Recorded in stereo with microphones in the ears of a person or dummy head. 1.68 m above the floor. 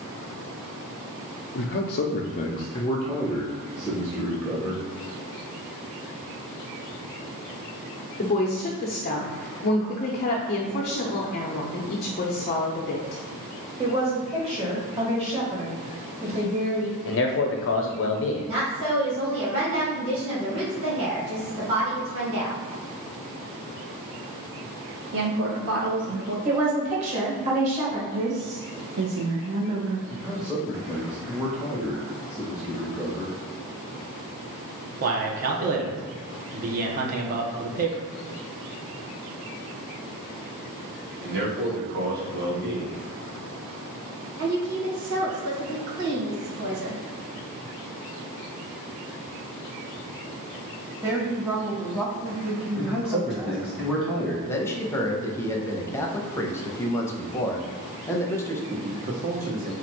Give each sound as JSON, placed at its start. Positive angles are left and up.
{"t": 1.6, "sound": "a man speaking", "side_deg": 55, "distance_m": 0.7}
{"t": 8.2, "sound": "a woman speaking", "side_deg": 40, "distance_m": 0.8}
{"t": 13.8, "sound": "a woman speaking", "side_deg": -25, "distance_m": 1.4}
{"t": 17.1, "sound": "a man speaking", "side_deg": 60, "distance_m": 0.9}
{"t": 18.5, "sound": "a woman speaking", "side_deg": -25, "distance_m": 1.9}
{"t": 25.1, "sound": "a woman speaking", "side_deg": -55, "distance_m": 1.6}
{"t": 26.4, "sound": "a woman speaking", "side_deg": -40, "distance_m": 1.9}
{"t": 28.1, "sound": "a woman speaking", "side_deg": -75, "distance_m": 0.8}
{"t": 30.1, "sound": "a man speaking", "side_deg": -10, "distance_m": 1.1}
{"t": 35.0, "sound": "a man speaking", "side_deg": -45, "distance_m": 1.1}
{"t": 41.2, "sound": "a man speaking", "side_deg": -55, "distance_m": 1.8}
{"t": 44.4, "sound": "a woman speaking", "side_deg": -85, "distance_m": 1.9}
{"t": 51.0, "sound": "a woman speaking", "side_deg": -20, "distance_m": 1.5}
{"t": 52.8, "sound": "a man speaking", "side_deg": -5, "distance_m": 1.2}
{"t": 54.5, "sound": "a man speaking", "side_deg": 15, "distance_m": 0.7}
{"t": 58.7, "sound": "a man speaking", "side_deg": -40, "distance_m": 1.0}